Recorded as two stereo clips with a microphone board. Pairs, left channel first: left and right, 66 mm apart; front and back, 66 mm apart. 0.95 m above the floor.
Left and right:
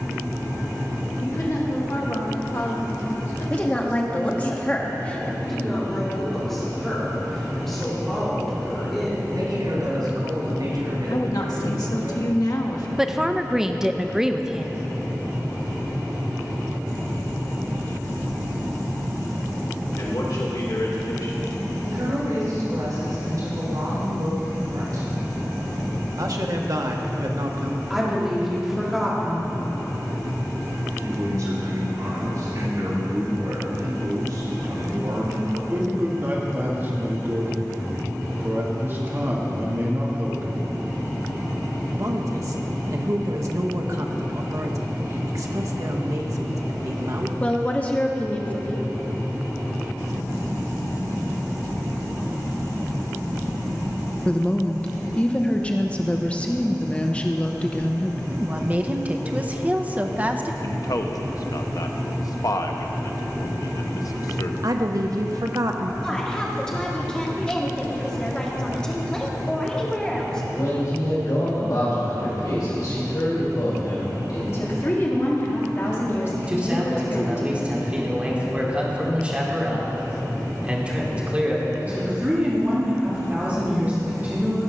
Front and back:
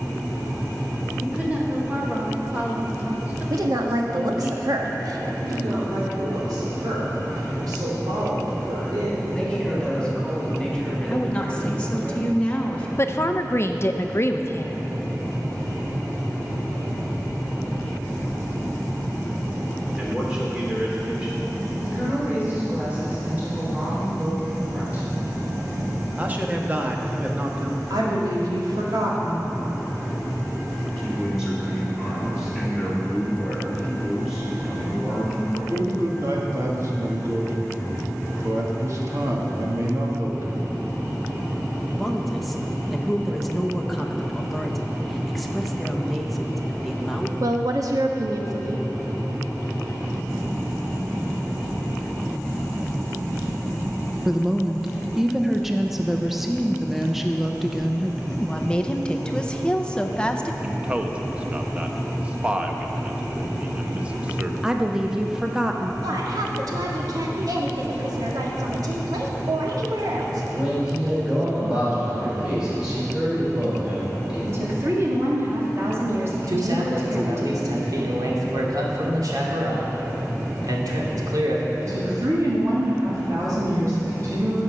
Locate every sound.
1.2 s a woman speaking: 120° left, 1.5 m
3.5 s a woman speaking: 160° left, 1.1 m
5.4 s a woman speaking: 175° left, 3.5 m
9.3 s a man speaking: 80° right, 3.5 m
11.1 s a woman speaking: 70° left, 1.2 m
13.0 s a woman speaking: 10° right, 0.6 m
20.0 s a man speaking: 105° left, 2.5 m
21.8 s a woman speaking: 110° right, 4 m
26.2 s a man speaking: 115° right, 1.2 m
27.9 s a woman speaking: 175° right, 2 m
31.0 s a man speaking: 95° right, 2.5 m
35.7 s a man speaking: 140° right, 1.6 m
41.9 s a woman speaking: 90° right, 1.1 m
47.4 s a woman speaking: 160° left, 1.1 m
54.2 s a woman speaking: 100° left, 0.7 m
58.3 s a woman speaking: 55° right, 0.6 m
60.6 s a man speaking: 110° left, 0.8 m
64.6 s a woman speaking: 100° right, 0.6 m
66.0 s a woman speaking: 170° left, 1.8 m
70.5 s a man speaking: 105° left, 4 m
74.5 s a woman speaking: 135° left, 2 m
76.5 s a man speaking: 160° right, 2 m
81.8 s a woman speaking: 155° right, 2.5 m